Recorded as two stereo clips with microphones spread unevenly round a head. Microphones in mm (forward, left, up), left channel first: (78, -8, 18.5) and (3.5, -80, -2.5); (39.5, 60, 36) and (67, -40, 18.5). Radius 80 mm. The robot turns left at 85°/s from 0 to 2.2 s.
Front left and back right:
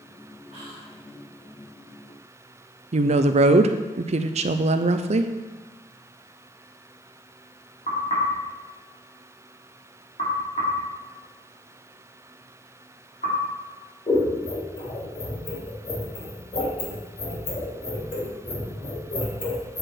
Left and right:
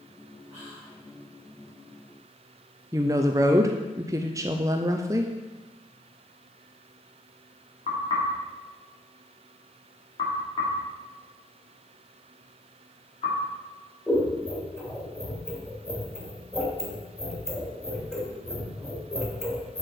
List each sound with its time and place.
0.5 s whispering: 140° right, 3 m; by 1.0 s straight behind, 3 m
2.9 s a woman speaking: 140° right, 0.5 m
7.9 s knocking: 80° left, 2.5 m
14.1 s scissors: 25° left, 2.5 m